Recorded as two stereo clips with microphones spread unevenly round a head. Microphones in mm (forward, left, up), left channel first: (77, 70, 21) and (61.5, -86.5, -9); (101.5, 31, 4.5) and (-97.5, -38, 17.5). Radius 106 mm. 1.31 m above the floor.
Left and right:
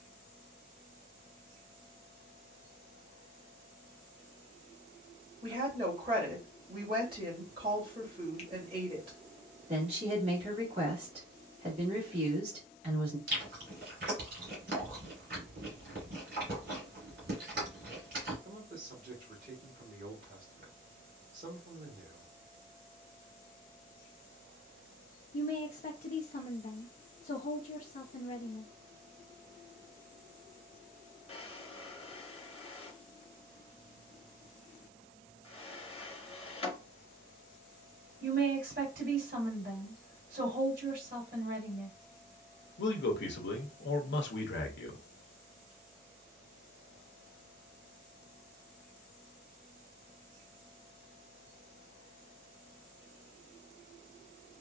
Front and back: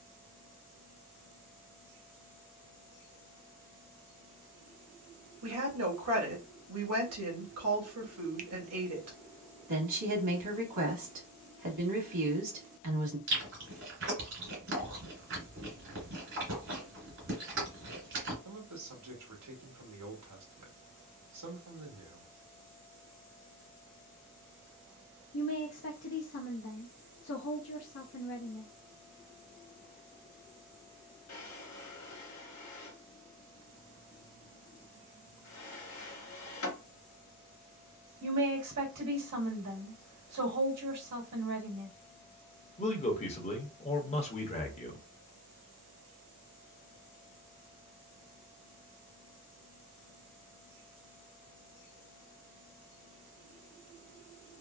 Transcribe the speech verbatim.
We had no credit. We went in, called for food, and ate it. Then she had made her request, had been refused, and was... Some of the subjects were taken from the Old Testament, some from the New. You may expect to be summoned then, so hold yourself in readiness. You may expect to be summoned then, so hold yourself in readiness. Will you go peaceably, or must we drag you?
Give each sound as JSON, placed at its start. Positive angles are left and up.
{"t": 5.4, "sound": "a woman speaking", "azimuth_deg": -160, "distance_m": 1.6}
{"t": 8.4, "sound": "a finger snap", "azimuth_deg": 145, "distance_m": 0.5}
{"t": 9.7, "sound": "a woman speaking", "azimuth_deg": -160, "distance_m": 1.7}
{"t": 13.3, "sound": "chewing", "azimuth_deg": -145, "distance_m": 2.0}
{"t": 18.4, "sound": "a man speaking", "azimuth_deg": -150, "distance_m": 1.5}
{"t": 25.3, "sound": "a woman speaking", "azimuth_deg": 50, "distance_m": 0.7}
{"t": 31.3, "sound": "a drawer", "azimuth_deg": 40, "distance_m": 1.3}
{"t": 38.2, "sound": "a woman speaking", "azimuth_deg": -150, "distance_m": 1.9}
{"t": 42.8, "sound": "a man speaking", "azimuth_deg": 80, "distance_m": 1.0}